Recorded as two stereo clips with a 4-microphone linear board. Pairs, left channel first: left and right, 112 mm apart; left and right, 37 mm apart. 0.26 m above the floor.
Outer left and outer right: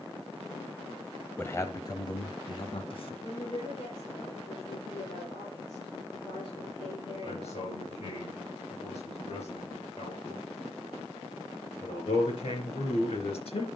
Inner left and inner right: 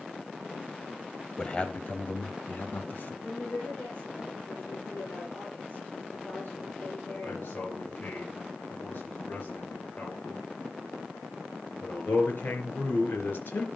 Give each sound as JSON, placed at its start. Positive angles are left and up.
{"t": 1.4, "sound": "a man speaking", "side_deg": 20, "distance_m": 0.9}
{"t": 3.2, "sound": "a woman speaking", "side_deg": 60, "distance_m": 3.5}
{"t": 7.2, "sound": "a man speaking", "side_deg": 70, "distance_m": 4.0}
{"t": 11.8, "sound": "a man speaking", "side_deg": 65, "distance_m": 4.0}